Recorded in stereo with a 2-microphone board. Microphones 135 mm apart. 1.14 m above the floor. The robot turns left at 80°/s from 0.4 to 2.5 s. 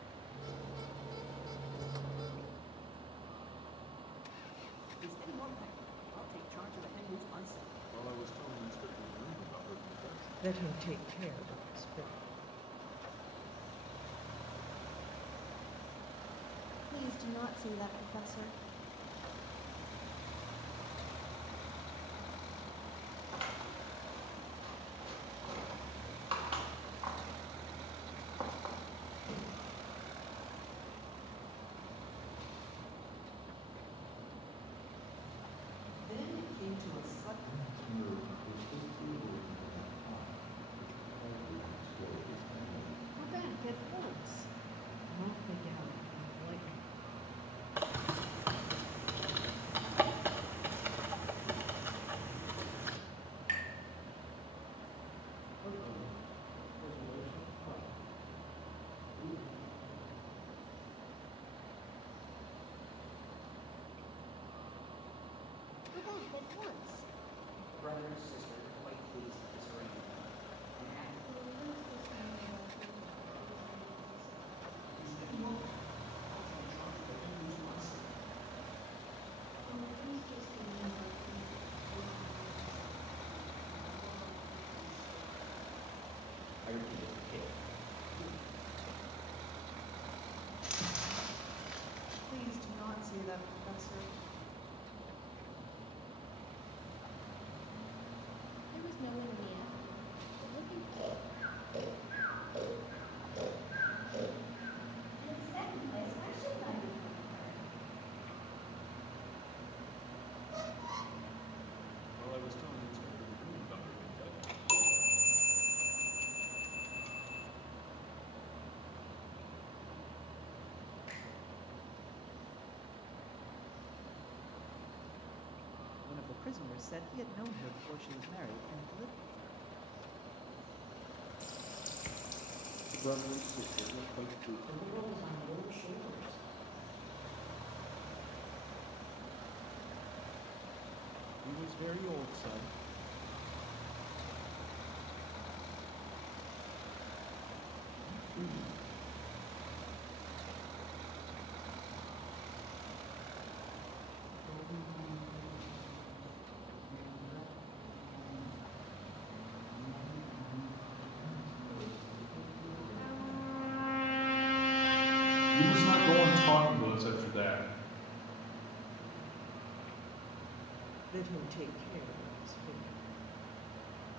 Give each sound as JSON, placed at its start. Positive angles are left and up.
{"t": 5.0, "sound": "a man speaking", "side_deg": -15, "distance_m": 0.9}
{"t": 7.9, "sound": "a man speaking", "side_deg": 25, "distance_m": 1.0}
{"t": 10.4, "sound": "a woman speaking", "side_deg": 5, "distance_m": 0.7}
{"t": 16.9, "sound": "a woman speaking", "side_deg": 30, "distance_m": 0.8}
{"t": 23.3, "sound": "scissors", "side_deg": -40, "distance_m": 1.6}
{"t": 29.3, "sound": "a thud", "side_deg": 30, "distance_m": 3.0}
{"t": 36.0, "sound": "a woman speaking", "side_deg": -20, "distance_m": 3.0}
{"t": 37.4, "sound": "a man speaking", "side_deg": 70, "distance_m": 1.8}
{"t": 43.1, "sound": "a woman speaking", "side_deg": -70, "distance_m": 1.0}
{"t": 47.8, "sound": "a bird", "side_deg": -15, "distance_m": 0.7}
{"t": 53.5, "sound": "tapping", "side_deg": -65, "distance_m": 1.3}
{"t": 55.6, "sound": "a man speaking", "side_deg": 35, "distance_m": 2.5}
{"t": 59.1, "sound": "a man speaking", "side_deg": -65, "distance_m": 3.0}
{"t": 65.9, "sound": "a woman speaking", "side_deg": 30, "distance_m": 0.8}
{"t": 67.7, "sound": "a man speaking", "side_deg": 10, "distance_m": 6.0}
{"t": 71.3, "sound": "a woman speaking", "side_deg": -40, "distance_m": 2.0}
{"t": 74.9, "sound": "a man speaking", "side_deg": -70, "distance_m": 5.5}
{"t": 79.7, "sound": "a woman speaking", "side_deg": -65, "distance_m": 5.5}
{"t": 86.6, "sound": "a man speaking", "side_deg": -60, "distance_m": 2.0}
{"t": 90.5, "sound": "chewing", "side_deg": -5, "distance_m": 1.2}
{"t": 92.3, "sound": "a woman speaking", "side_deg": 5, "distance_m": 2.0}
{"t": 98.7, "sound": "a woman speaking", "side_deg": 65, "distance_m": 0.9}
{"t": 100.9, "sound": "snoring", "side_deg": -70, "distance_m": 1.6}
{"t": 105.2, "sound": "a woman speaking", "side_deg": 15, "distance_m": 5.5}
{"t": 110.5, "sound": "a squeak", "side_deg": -25, "distance_m": 0.5}
{"t": 112.2, "sound": "a man speaking", "side_deg": 5, "distance_m": 1.8}
{"t": 114.4, "sound": "a chime", "side_deg": 45, "distance_m": 0.6}
{"t": 121.1, "sound": "a finger snap", "side_deg": 40, "distance_m": 4.0}
{"t": 126.1, "sound": "a man speaking", "side_deg": -5, "distance_m": 0.5}
{"t": 131.4, "sound": "a running tap", "side_deg": 75, "distance_m": 0.7}
{"t": 132.9, "sound": "a man speaking", "side_deg": 60, "distance_m": 0.7}
{"t": 134.7, "sound": "a man speaking", "side_deg": -70, "distance_m": 3.5}
{"t": 141.4, "sound": "a man speaking", "side_deg": -40, "distance_m": 0.6}
{"t": 148.0, "sound": "throat clearing", "side_deg": -55, "distance_m": 0.9}
{"t": 154.3, "sound": "a woman speaking", "side_deg": -20, "distance_m": 5.0}
{"t": 161.2, "sound": "a man speaking", "side_deg": -45, "distance_m": 6.5}
{"t": 163.0, "sound": "a trumpet", "side_deg": 70, "distance_m": 1.6}
{"t": 165.5, "sound": "a man speaking", "side_deg": 40, "distance_m": 2.5}
{"t": 171.1, "sound": "a woman speaking", "side_deg": -60, "distance_m": 1.3}